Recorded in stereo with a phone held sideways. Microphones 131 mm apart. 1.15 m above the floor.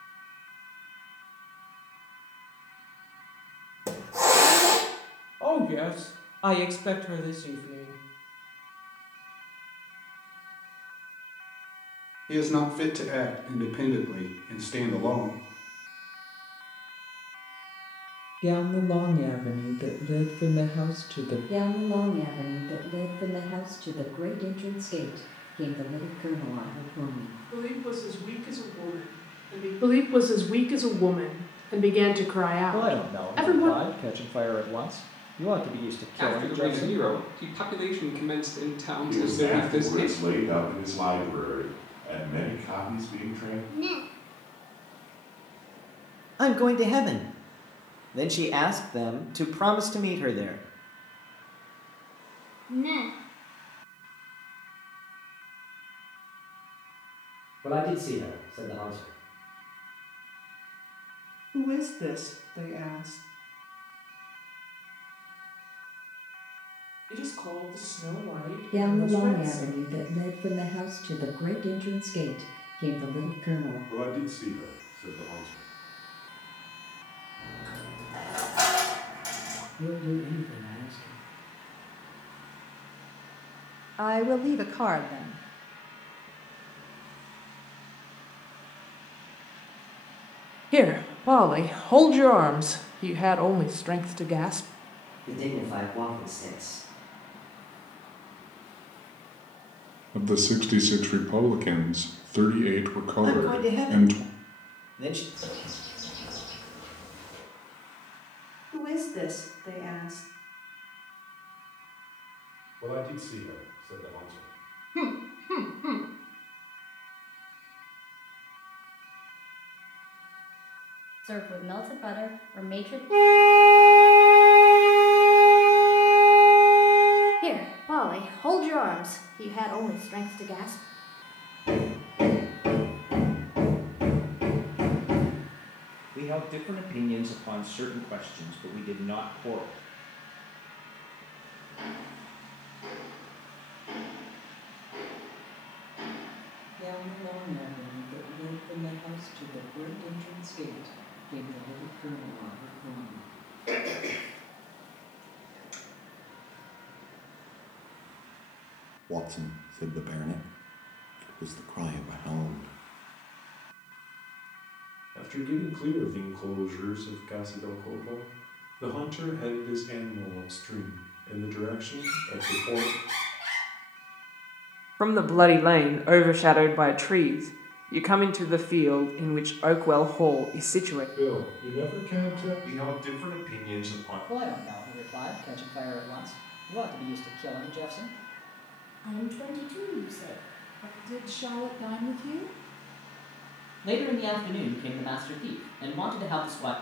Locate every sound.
3.9 s a hiss: 20° right (ahead or behind), 0.8 m
5.4 s a woman speaking: 35° left (ahead or behind), 1.0 m
12.3 s a man speaking: 5° left (ahead or behind), 1.8 m
18.4 s a woman speaking: 45° left (ahead or behind), 0.7 m
21.5 s a woman speaking: 35° right (ahead or behind), 1.1 m
27.5 s a woman speaking: centre (ahead or behind), 4.5 m
29.8 s a woman speaking: 10° right (ahead or behind), 1.2 m
32.7 s a man speaking: 20° right (ahead or behind), 0.6 m
36.2 s a man speaking: 35° right (ahead or behind), 2 m
39.1 s a man speaking: 45° right (ahead or behind), 2.5 m
43.7 s a woman speaking: 45° right (ahead or behind), 0.8 m
46.4 s a man speaking: 30° right (ahead or behind), 0.8 m
52.7 s a woman speaking: 75° right (ahead or behind), 0.6 m
57.6 s a man speaking: 5° left (ahead or behind), 2.5 m
61.5 s a woman speaking: 70° right (ahead or behind), 1.2 m
67.1 s a woman speaking: 75° right (ahead or behind), 2.5 m
68.7 s a woman speaking: 80° right, 0.9 m
73.9 s a man speaking: 10° left (ahead or behind), 3 m
77.4 s a dropped coin: 30° right (ahead or behind), 4 m
79.8 s a man speaking: 5° right (ahead or behind), 3 m
84.0 s a woman speaking: 20° right (ahead or behind), 0.6 m
90.7 s a woman speaking: 5° right (ahead or behind), 0.5 m
95.3 s a man speaking: 25° right (ahead or behind), 3 m
100.1 s a man speaking: 70° right (ahead or behind), 0.8 m
103.2 s a man speaking: 75° right (ahead or behind), 1.8 m
105.3 s a bird: 30° right (ahead or behind), 4.5 m
108.7 s a woman speaking: centre (ahead or behind), 4 m
112.8 s a man speaking: 65° right (ahead or behind), 3 m
115.0 s laughter: 20° right (ahead or behind), 1.2 m
121.2 s a woman speaking: 10° left (ahead or behind), 1.3 m
123.1 s a flute: 60° right (ahead or behind), 1.4 m
127.4 s a woman speaking: 10° left (ahead or behind), 1.0 m
131.7 s hammering: 60° right (ahead or behind), 3.5 m
136.2 s a man speaking: 85° right, 0.7 m
141.8 s ticking: 20° right (ahead or behind), 4 m
146.8 s a woman speaking: 65° right (ahead or behind), 2 m
153.7 s throat clearing: 60° right (ahead or behind), 2.5 m
159.1 s a man speaking: 85° right, 0.7 m
165.2 s a man speaking: centre (ahead or behind), 3 m
172.0 s a squeak: 65° right (ahead or behind), 3.5 m
175.0 s a woman speaking: 20° right (ahead or behind), 0.6 m
181.2 s a man speaking: 15° right (ahead or behind), 3.5 m
182.6 s a man speaking: 5° left (ahead or behind), 3.5 m
184.3 s a man speaking: 65° right (ahead or behind), 1.6 m
189.0 s a woman speaking: 25° left (ahead or behind), 1.3 m
191.0 s a woman speaking: 60° right (ahead or behind), 2.5 m
193.8 s a man speaking: 30° left (ahead or behind), 1.3 m